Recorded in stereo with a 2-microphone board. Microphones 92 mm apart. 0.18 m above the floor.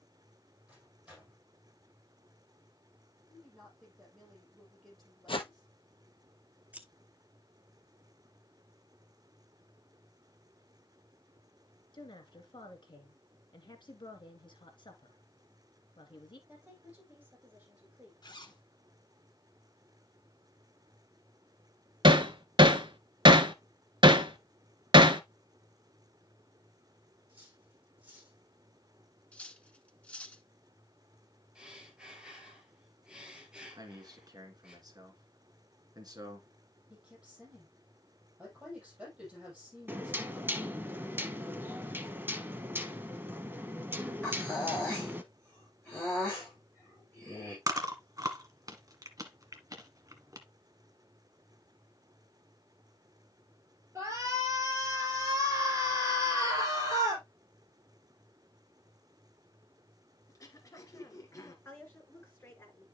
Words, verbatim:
Do you not think that Millie will begin to relent? Soon after, Father came, and Hepsy brought in his hot supper. While he was eating, I think which of these suppositions you please. I'm used to caring for myself, and so... He kept saying, I quite expected to have seen this. Alyosha, look straight at me.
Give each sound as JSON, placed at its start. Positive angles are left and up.
{"t": 0.7, "sound": "a microwave", "side_deg": -10, "distance_m": 6.5}
{"t": 3.3, "sound": "a woman speaking", "side_deg": 0, "distance_m": 6.5}
{"t": 5.3, "sound": "a whoosh", "side_deg": 65, "distance_m": 1.3}
{"t": 6.7, "sound": "scissors", "side_deg": -15, "distance_m": 1.0}
{"t": 11.9, "sound": "a woman speaking", "side_deg": 55, "distance_m": 1.9}
{"t": 16.5, "sound": "a woman speaking", "side_deg": -15, "distance_m": 5.5}
{"t": 18.2, "sound": "a zipper", "side_deg": 50, "distance_m": 1.2}
{"t": 22.0, "sound": "hammering", "side_deg": -60, "distance_m": 0.8}
{"t": 27.3, "sound": "cutlery clinking", "side_deg": -15, "distance_m": 5.5}
{"t": 29.3, "sound": "cutlery clinking", "side_deg": 15, "distance_m": 1.1}
{"t": 31.6, "sound": "breathing", "side_deg": -10, "distance_m": 2.5}
{"t": 33.8, "sound": "a man speaking", "side_deg": -45, "distance_m": 2.5}
{"t": 36.9, "sound": "a woman speaking", "side_deg": -10, "distance_m": 6.5}
{"t": 39.9, "sound": "knocking", "side_deg": -25, "distance_m": 0.8}
{"t": 44.2, "sound": "breathing", "side_deg": 10, "distance_m": 8.0}
{"t": 47.7, "sound": "chewing", "side_deg": -40, "distance_m": 1.1}
{"t": 54.0, "sound": "a shout", "side_deg": -25, "distance_m": 4.0}
{"t": 60.3, "sound": "throat clearing", "side_deg": 35, "distance_m": 1.4}
{"t": 61.6, "sound": "a woman speaking", "side_deg": 25, "distance_m": 3.5}